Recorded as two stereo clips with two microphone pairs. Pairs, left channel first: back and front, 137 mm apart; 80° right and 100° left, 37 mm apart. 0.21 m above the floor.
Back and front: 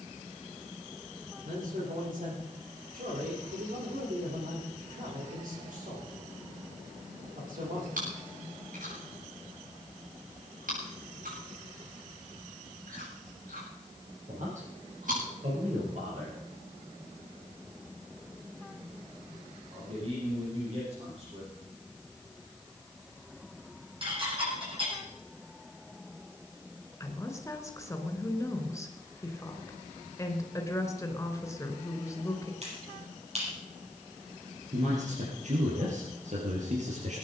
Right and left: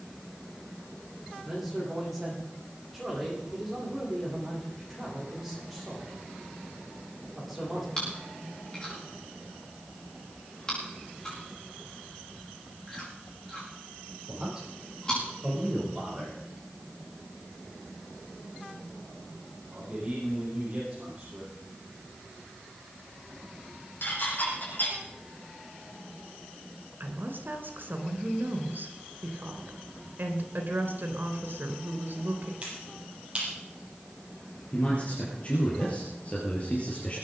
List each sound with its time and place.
1.4 s a man speaking: 10° left, 9 m
8.0 s chewing: 10° right, 7 m
14.3 s a man speaking: 25° left, 8.5 m
19.7 s a man speaking: 40° left, 8 m
24.0 s dishes clattering: 50° right, 7 m
27.0 s a woman speaking: 115° left, 2.5 m
32.6 s a finger snap: 35° left, 7 m
34.7 s a man speaking: 30° right, 4 m